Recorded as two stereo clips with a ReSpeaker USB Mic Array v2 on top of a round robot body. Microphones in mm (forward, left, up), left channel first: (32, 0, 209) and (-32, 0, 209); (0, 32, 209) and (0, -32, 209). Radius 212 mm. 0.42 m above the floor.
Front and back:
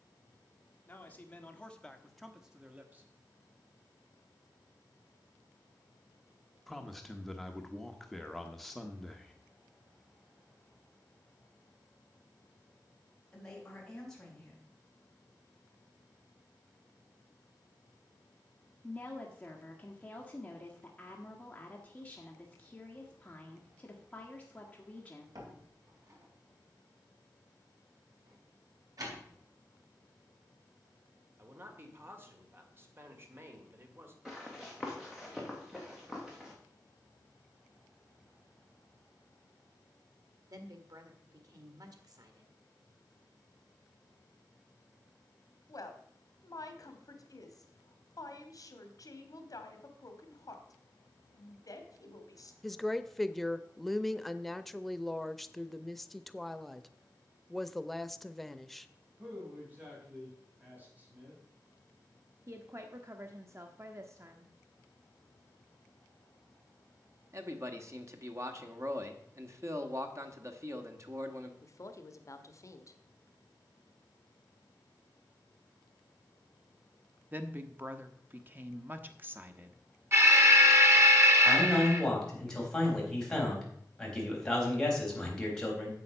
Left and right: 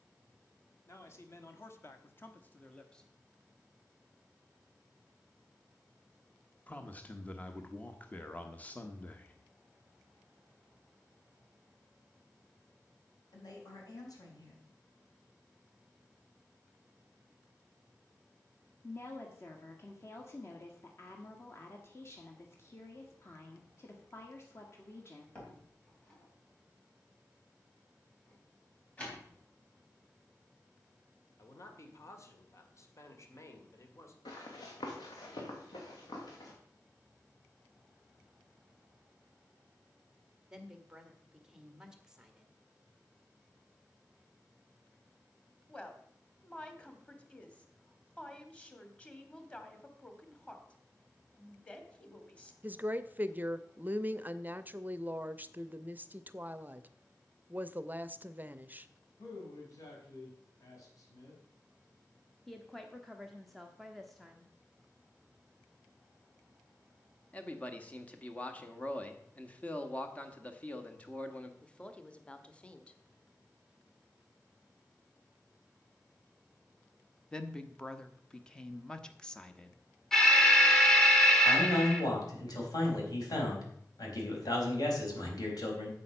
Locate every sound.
0.9 s a man speaking: 55° left, 2 m; by 3.1 s 165° left, 1.4 m
6.7 s a man speaking: 85° left, 1.3 m
13.3 s a woman speaking: 80° left, 4 m
18.8 s a woman speaking: 65° left, 1.8 m
25.4 s a door slam: 160° left, 4 m
31.4 s a man speaking: 130° left, 2 m
34.2 s running footsteps: 95° left, 2 m
40.5 s a woman speaking: 170° right, 1.8 m
45.7 s a woman speaking: 20° left, 1.8 m
52.6 s a woman speaking: 85° right, 0.8 m
59.2 s a man speaking: 115° left, 5 m
62.5 s a woman speaking: 175° left, 1.2 m
67.3 s a man speaking: 150° left, 1.7 m
71.6 s a woman speaking: 20° left, 1.1 m
77.3 s a woman speaking: 155° left, 1.2 m
80.1 s an alarm: 165° left, 2 m
81.5 s a man speaking: 80° left, 4 m